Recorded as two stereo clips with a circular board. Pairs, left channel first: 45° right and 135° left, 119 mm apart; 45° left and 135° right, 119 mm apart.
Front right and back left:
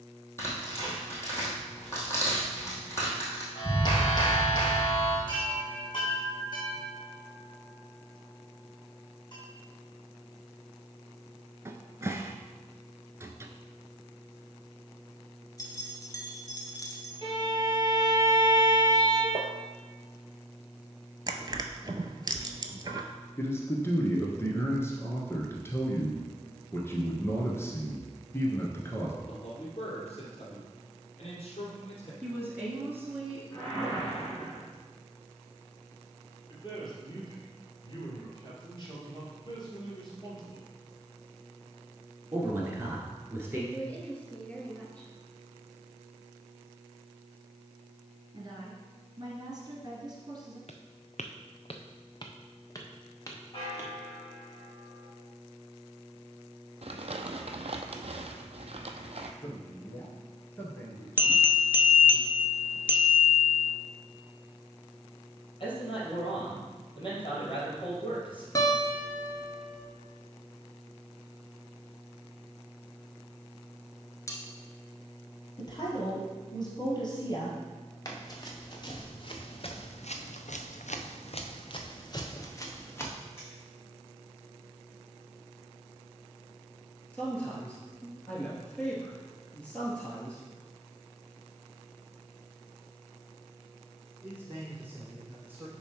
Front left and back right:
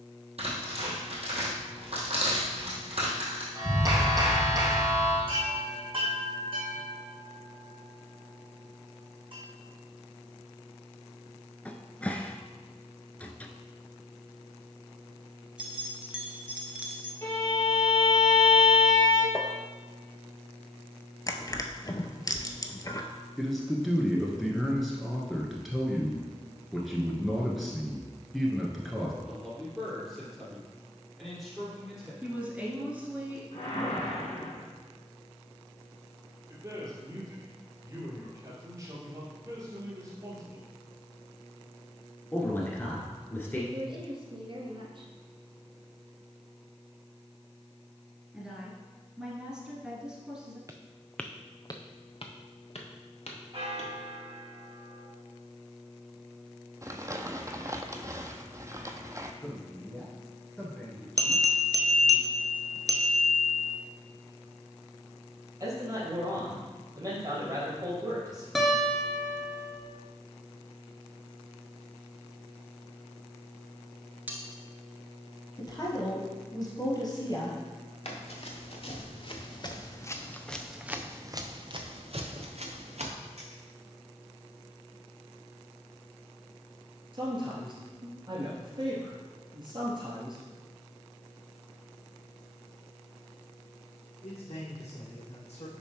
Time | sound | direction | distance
0.4 | tearing paper | 110° right | 2.5 m
3.5 | a clap | 85° right | 2.0 m
5.3 | a chime | 95° right | 2.5 m
11.7 | a cupboard door | 110° left | 0.5 m
15.6 | keys jangling | 60° right | 1.0 m
17.2 | a violin | 100° left | 1.8 m
19.4 | tapping | 105° left | 0.6 m
21.3 | crushing | 95° left | 0.6 m
23.4 | a man speaking | 45° right | 1.1 m
29.2 | a man speaking | 50° right | 1.9 m
32.2 | a woman speaking | 165° left | 1.2 m
33.5 | a whoosh | 35° left | 2 m
36.5 | a man speaking | 80° right | 2.5 m
42.3 | a man speaking | 95° left | 1.7 m
43.7 | a woman speaking | 120° right | 1.6 m
48.3 | a woman speaking | 145° left | 1.7 m
50.7 | footsteps | 75° right | 0.6 m
53.5 | a bell | 90° right | 2.5 m
56.8 | crumpling | 165° left | 0.6 m
59.4 | a man speaking | 20° right | 1.3 m
61.2 | a bell | 165° right | 0.7 m
65.6 | a man speaking | 80° right | 3 m
68.5 | a guitar | 45° right | 0.9 m
74.3 | cutlery clinking | 75° right | 1.0 m
75.6 | a woman speaking | straight ahead | 2.5 m
78.0 | running footsteps | 15° left | 1.9 m
83.4 | a dropped coin | 115° right | 2.5 m
87.1 | a man speaking | 120° right | 1.5 m
94.2 | a man speaking | 60° left | 3 m